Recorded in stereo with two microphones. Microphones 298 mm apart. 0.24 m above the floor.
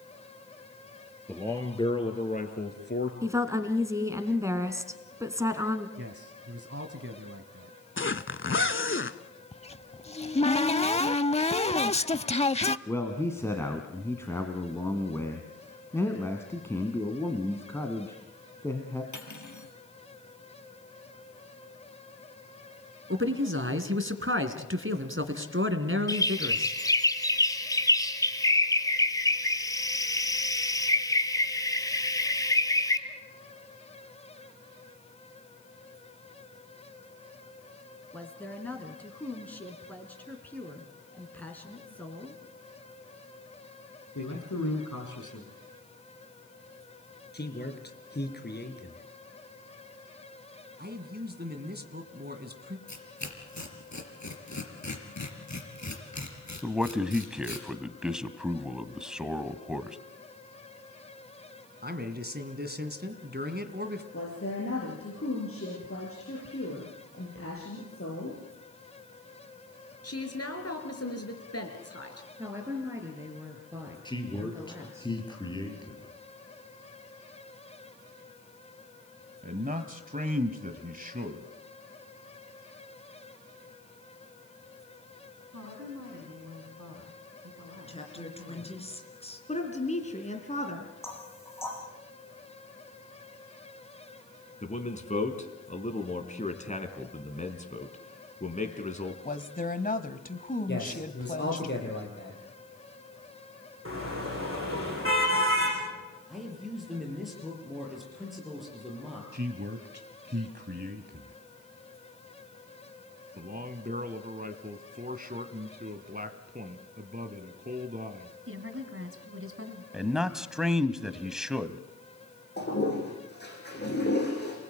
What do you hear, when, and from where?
1.3 s a man speaking: 5° left (ahead or behind), 3.5 m; by 3.1 s 40° left (ahead or behind), 3.5 m
3.2 s a woman speaking: 10° right (ahead or behind), 2.5 m
6.0 s a man speaking: 50° right (ahead or behind), 1.5 m
8.0 s a zipper: 40° left (ahead or behind), 0.8 m
9.5 s a cupboard door: 20° left (ahead or behind), 0.5 m
12.9 s a man speaking: 10° left (ahead or behind), 2.0 m
19.1 s cutlery clinking: 80° left, 3 m
23.1 s a man speaking: 45° right (ahead or behind), 2 m
26.1 s a bird: 10° left (ahead or behind), 1.8 m
38.1 s a woman speaking: 5° left (ahead or behind), 3 m
44.1 s a man speaking: 80° left, 9 m
47.3 s a man speaking: 35° left (ahead or behind), 3.5 m
50.8 s a man speaking: 35° right (ahead or behind), 2 m
52.9 s tearing paper: 70° left (ahead or behind), 4 m
56.6 s a man speaking: centre (ahead or behind), 1.3 m
61.8 s a man speaking: 35° right (ahead or behind), 2 m
64.1 s a woman speaking: 50° left (ahead or behind), 6.5 m
70.0 s a woman speaking: 55° left (ahead or behind), 4.5 m
72.4 s a woman speaking: 10° right (ahead or behind), 4 m
74.0 s a man speaking: 15° left (ahead or behind), 5.5 m
79.4 s a man speaking: 30° right (ahead or behind), 1.3 m
85.5 s a woman speaking: 65° right (ahead or behind), 8 m
87.9 s a woman speaking: 20° left (ahead or behind), 4 m
89.5 s a woman speaking: 25° left (ahead or behind), 2.5 m
91.0 s knocking: 10° left (ahead or behind), 9 m
94.6 s a man speaking: 25° left (ahead or behind), 2.5 m
99.2 s a woman speaking: 30° left (ahead or behind), 1.3 m
100.7 s a man speaking: 35° left (ahead or behind), 8.5 m
103.8 s a car horn: 45° right (ahead or behind), 9 m
106.3 s a man speaking: centre (ahead or behind), 6.5 m
109.3 s a man speaking: 35° right (ahead or behind), 1.4 m
113.3 s a man speaking: 30° right (ahead or behind), 1.7 m
118.5 s a woman speaking: 45° right (ahead or behind), 2 m
119.9 s a man speaking: centre (ahead or behind), 1.3 m
122.6 s a toilet flushing: 35° left (ahead or behind), 7 m